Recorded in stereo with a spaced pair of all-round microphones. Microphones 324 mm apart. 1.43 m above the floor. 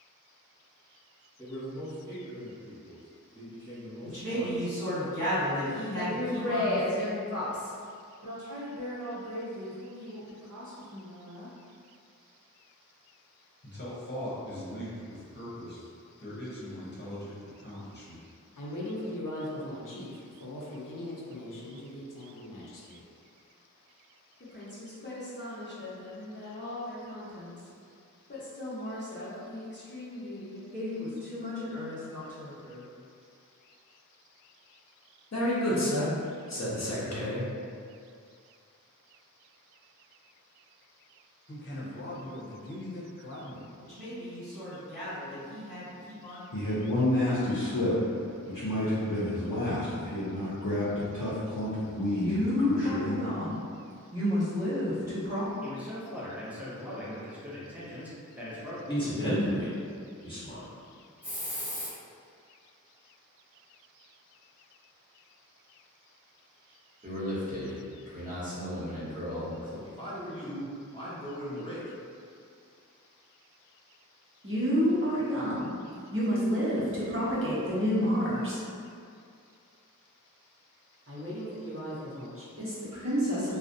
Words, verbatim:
Which maybe you sort of gathered that he had to Every keep on. ray is every fox. But I'll try to bear it all bravely if you won't be cross with me, Marilla. Until thought is linked with purpose, there is no intelligent accomplishment. I'm waiting for the arrival of my chief before offering any explanation to the examining magistrate. The prince was quite astonished at them and at all their contents, but still more so at the extreme beauty. Katie was too much in earnest not to approve. Very good, sir, said the secretary. Who can have robbed you of the beauty that crowned him? Which maybe you sort of gathered that he had to keep on. He had one nasty slip, which might have been his last if he had not grabbed a tough clump of weed. You crucially on. You must live to profit. He was so fluttered and so glowing with his good intentions that his rope. Incidentally, he smiled. We were lifted between us and the woman and girl. If I were you, I'd go in the rake. You are young. You must live to propagate the new Mars. I'm waiting for the arrival of lunch. Is the princess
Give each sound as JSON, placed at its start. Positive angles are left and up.
{"t": 1.4, "sound": "a man speaking", "side_deg": 10, "distance_m": 1.3}
{"t": 4.0, "sound": "a man speaking", "side_deg": -70, "distance_m": 1.3}
{"t": 6.0, "sound": "a woman speaking", "side_deg": 45, "distance_m": 0.7}
{"t": 8.2, "sound": "a woman speaking", "side_deg": -65, "distance_m": 0.7}
{"t": 13.6, "sound": "a man speaking", "side_deg": 35, "distance_m": 0.7}
{"t": 18.6, "sound": "a woman speaking", "side_deg": 75, "distance_m": 0.5}
{"t": 24.4, "sound": "a woman speaking", "side_deg": 35, "distance_m": 0.7}
{"t": 30.7, "sound": "a woman speaking", "side_deg": -65, "distance_m": 1.3}
{"t": 35.3, "sound": "a man speaking", "side_deg": 55, "distance_m": 0.6}
{"t": 41.5, "sound": "a man speaking", "side_deg": 35, "distance_m": 0.6}
{"t": 43.8, "sound": "a man speaking", "side_deg": -65, "distance_m": 1.4}
{"t": 46.5, "sound": "a man speaking", "side_deg": 80, "distance_m": 0.5}
{"t": 52.2, "sound": "a woman speaking", "side_deg": -10, "distance_m": 0.7}
{"t": 55.6, "sound": "a man speaking", "side_deg": -5, "distance_m": 0.6}
{"t": 58.9, "sound": "a man speaking", "side_deg": 15, "distance_m": 1.1}
{"t": 61.2, "sound": "a hiss", "side_deg": -5, "distance_m": 1.5}
{"t": 67.0, "sound": "a man speaking", "side_deg": -25, "distance_m": 0.8}
{"t": 69.8, "sound": "a man speaking", "side_deg": 15, "distance_m": 0.7}
{"t": 74.4, "sound": "a woman speaking", "side_deg": -40, "distance_m": 0.6}
{"t": 81.1, "sound": "a woman speaking", "side_deg": -45, "distance_m": 0.5}
{"t": 82.6, "sound": "a woman speaking", "side_deg": -55, "distance_m": 0.9}